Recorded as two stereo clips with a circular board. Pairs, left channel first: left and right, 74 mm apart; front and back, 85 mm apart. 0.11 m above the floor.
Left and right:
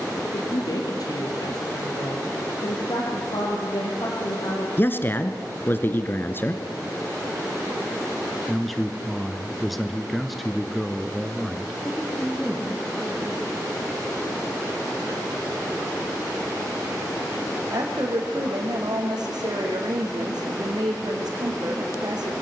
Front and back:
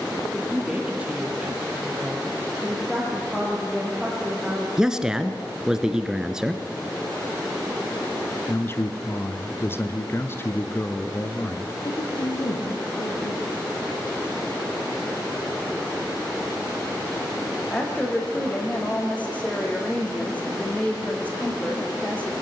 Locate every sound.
0.3 s a woman speaking: 105° left, 4 m
2.6 s a woman speaking: 95° left, 5 m
4.8 s a man speaking: 105° left, 1.4 m
8.5 s a man speaking: straight ahead, 1.4 m
11.8 s a woman speaking: straight ahead, 3.5 m
17.7 s a woman speaking: 70° right, 5.5 m